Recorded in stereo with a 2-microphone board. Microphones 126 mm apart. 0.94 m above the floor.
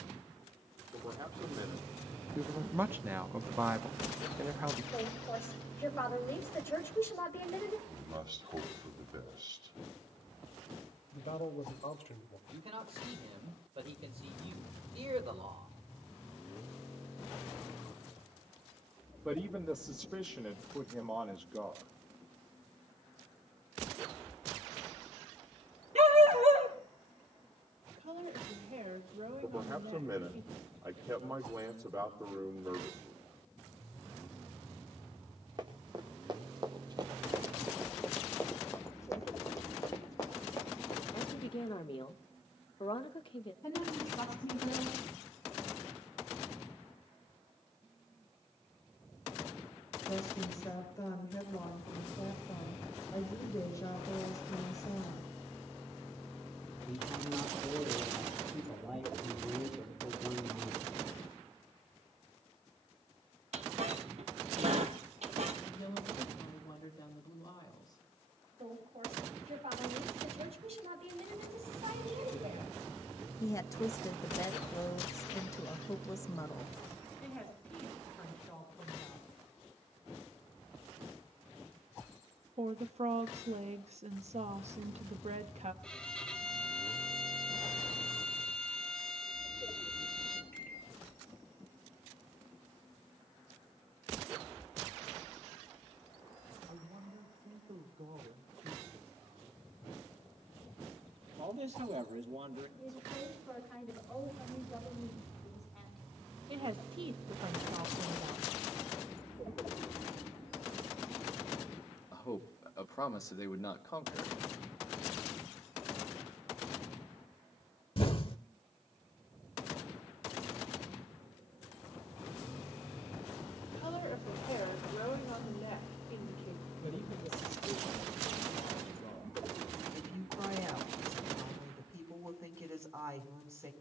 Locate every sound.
0.9 s a man speaking: 35° right (ahead or behind), 2.5 m
2.4 s a man speaking: 15° right (ahead or behind), 0.7 m
4.9 s a woman speaking: 20° left (ahead or behind), 4 m
7.9 s a man speaking: 35° right (ahead or behind), 2.5 m
11.1 s a man speaking: 65° left (ahead or behind), 2 m
12.5 s a man speaking: 55° right (ahead or behind), 3.5 m
19.2 s a man speaking: 5° right (ahead or behind), 1.1 m
25.9 s a dog barking: 70° right (ahead or behind), 4 m
28.0 s a woman speaking: 80° right, 3 m
29.4 s a man speaking: 20° right (ahead or behind), 2.5 m
35.6 s running footsteps: 35° right (ahead or behind), 3 m; by 41.0 s 30° left (ahead or behind), 5 m
41.1 s a woman speaking: 45° left (ahead or behind), 1.1 m
43.6 s a woman speaking: 30° left (ahead or behind), 7.5 m
50.1 s a woman speaking: 30° left (ahead or behind), 4 m
56.9 s a man speaking: 5° right (ahead or behind), 3.5 m
63.5 s a squeak: 65° right (ahead or behind), 2 m
65.6 s a woman speaking: 35° left (ahead or behind), 5 m
68.6 s a woman speaking: 55° right (ahead or behind), 8 m
73.4 s a woman speaking: 25° left (ahead or behind), 0.8 m
77.2 s a woman speaking: 10° left (ahead or behind), 6.5 m
82.6 s a woman speaking: 65° right (ahead or behind), 1.1 m
85.8 s a violin: 5° left (ahead or behind), 1.6 m
90.5 s a microwave: 10° left (ahead or behind), 7 m
96.7 s a man speaking: 80° right, 3 m
101.4 s a man speaking: 60° right (ahead or behind), 1.7 m
102.8 s a woman speaking: centre (ahead or behind), 9.5 m
106.5 s a woman speaking: 45° right (ahead or behind), 0.7 m
112.1 s a man speaking: 25° left (ahead or behind), 1.3 m
118.0 s an explosion: 45° left (ahead or behind), 0.9 m
123.7 s a woman speaking: 50° left (ahead or behind), 3.5 m
126.8 s a man speaking: 65° left (ahead or behind), 6 m
129.9 s a woman speaking: 25° right (ahead or behind), 4 m